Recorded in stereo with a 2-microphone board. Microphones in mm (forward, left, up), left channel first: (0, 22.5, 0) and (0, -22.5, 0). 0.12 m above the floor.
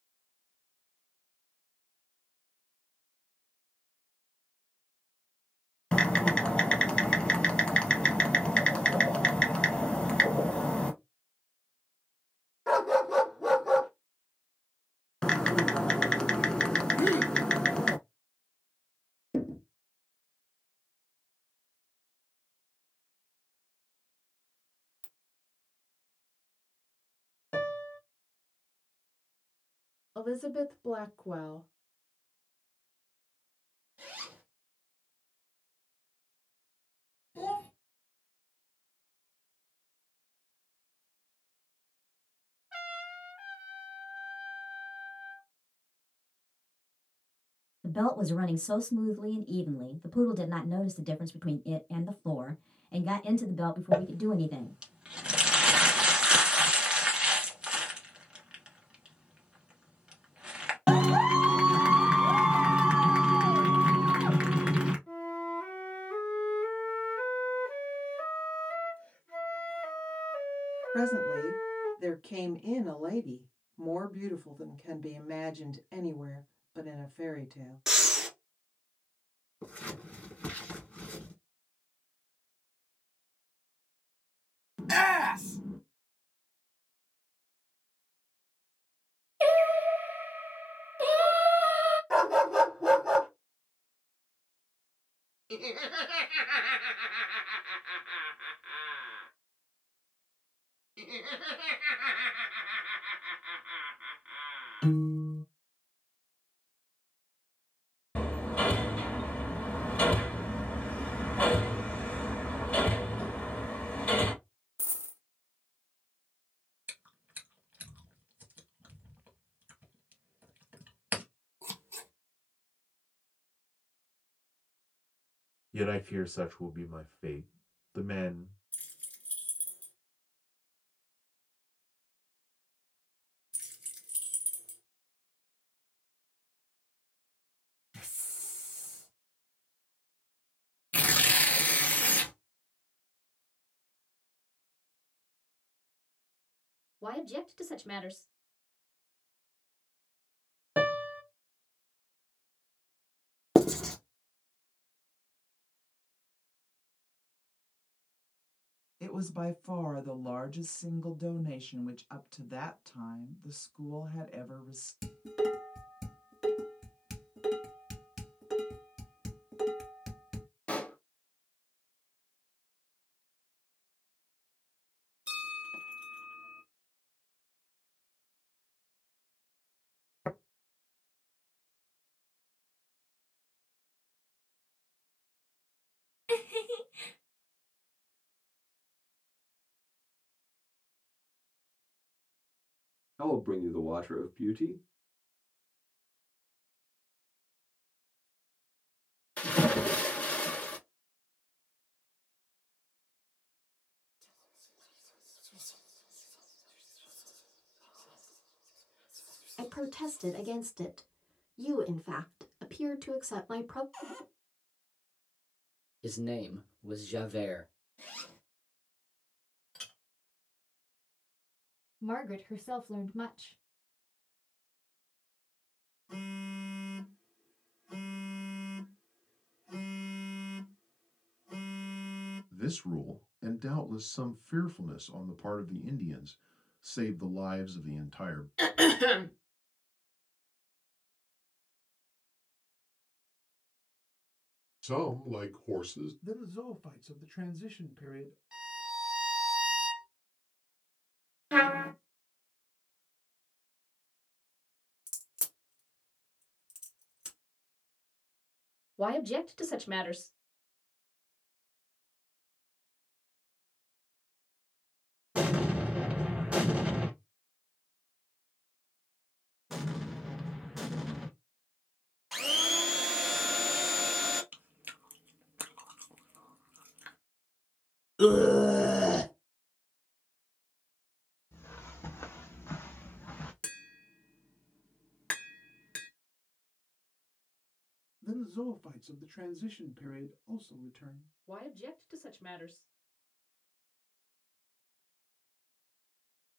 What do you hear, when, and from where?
5.9 s typing on a keyboard: 20° left (ahead or behind), 1.6 m
12.7 s a dog barking: 5° right (ahead or behind), 0.6 m
15.2 s typing on a keyboard: 20° left (ahead or behind), 0.5 m
17.0 s a gasp: 55° left (ahead or behind), 0.5 m
19.3 s a thud: 5° left (ahead or behind), 1.1 m
25.0 s a ringtone: 35° right (ahead or behind), 0.7 m
27.5 s a piano: 45° left (ahead or behind), 0.6 m
30.1 s a woman speaking: 10° left (ahead or behind), 1.4 m
34.0 s a zipper: 40° right (ahead or behind), 1.4 m
37.4 s a child speaking: 45° left (ahead or behind), 1.7 m
42.7 s a trumpet: 15° right (ahead or behind), 1.1 m
47.8 s a woman speaking: 20° left (ahead or behind), 1.1 m
53.9 s crumpling: 20° right (ahead or behind), 1.0 m
60.9 s a clap: 20° right (ahead or behind), 0.9 m
65.1 s a flute: 30° left (ahead or behind), 0.7 m
70.9 s a woman speaking: 10° right (ahead or behind), 1.8 m
77.9 s breathing: 10° right (ahead or behind), 0.9 m
79.6 s scissors: 30° left (ahead or behind), 2.0 m
84.8 s a shout: 10° right (ahead or behind), 1.3 m
89.4 s singing: 45° right (ahead or behind), 0.6 m
92.1 s a dog barking: 5° right (ahead or behind), 1.2 m
95.5 s laughter: 20° right (ahead or behind), 1.7 m
101.0 s laughter: 20° right (ahead or behind), 1.8 m
104.8 s a piano: 20° left (ahead or behind), 0.7 m
108.2 s hammering: 35° left (ahead or behind), 1.2 m
114.8 s a dropped coin: 80° left, 0.9 m
116.9 s chewing: 45° right (ahead or behind), 1.5 m
121.6 s scissors: 75° right (ahead or behind), 0.8 m
125.7 s a man speaking: 15° right (ahead or behind), 1.2 m
128.7 s keys jangling: 35° left (ahead or behind), 1.0 m
133.5 s keys jangling: 10° right (ahead or behind), 1.3 m
137.9 s a hiss: 10° right (ahead or behind), 1.8 m
140.9 s tearing paper: 40° left (ahead or behind), 0.6 m
147.0 s a woman speaking: 5° right (ahead or behind), 1.3 m
150.8 s a piano: 40° right (ahead or behind), 0.5 m
153.6 s writing: 10° left (ahead or behind), 0.7 m
159.0 s a woman speaking: 15° left (ahead or behind), 1.1 m
165.0 s dishes clattering: 5° right (ahead or behind), 1.4 m
170.7 s a pop: 35° left (ahead or behind), 0.6 m
175.3 s a bell: 25° right (ahead or behind), 1.4 m
180.2 s tapping: 35° left (ahead or behind), 0.5 m
186.3 s a giggle: 55° left (ahead or behind), 1.4 m
193.2 s a man speaking: 30° right (ahead or behind), 1.8 m
199.4 s a splash: 30° left (ahead or behind), 1.0 m
204.2 s whispering: 5° left (ahead or behind), 1.7 m
209.6 s a woman speaking: 15° right (ahead or behind), 1.1 m
213.9 s a cupboard door: 5° left (ahead or behind), 2.0 m
216.0 s a man speaking: 5° right (ahead or behind), 1.5 m
218.0 s a zipper: 40° left (ahead or behind), 1.3 m
219.8 s a clink: 15° left (ahead or behind), 0.8 m
222.0 s a woman speaking: 15° left (ahead or behind), 1.9 m
226.1 s a phone buzzing: 5° right (ahead or behind), 1.8 m
232.5 s a man speaking: 10° right (ahead or behind), 1.1 m
238.6 s throat clearing: 20° left (ahead or behind), 2.0 m
244.8 s a man speaking: 20° right (ahead or behind), 1.7 m
246.2 s a man speaking: 15° left (ahead or behind), 1.6 m
248.5 s a violin: 15° right (ahead or behind), 1.4 m
251.5 s a trumpet: 35° right (ahead or behind), 1.2 m
255.1 s a crack: 15° right (ahead or behind), 1.7 m
259.0 s a woman speaking: 15° left (ahead or behind), 1.6 m
265.4 s an explosion: 25° right (ahead or behind), 1.1 m
269.7 s an explosion: 5° right (ahead or behind), 0.7 m
272.3 s a blender: centre (ahead or behind), 0.7 m
274.5 s chewing: 45° right (ahead or behind), 0.6 m
278.2 s a scream: 20° left (ahead or behind), 1.6 m
281.5 s footsteps: 75° left (ahead or behind), 1.1 m; by 283.5 s 30° left (ahead or behind), 0.6 m
283.6 s tapping: 30° left (ahead or behind), 0.7 m
288.2 s a man speaking: 10° right (ahead or behind), 1.7 m
291.5 s a woman speaking: 10° left (ahead or behind), 1.7 m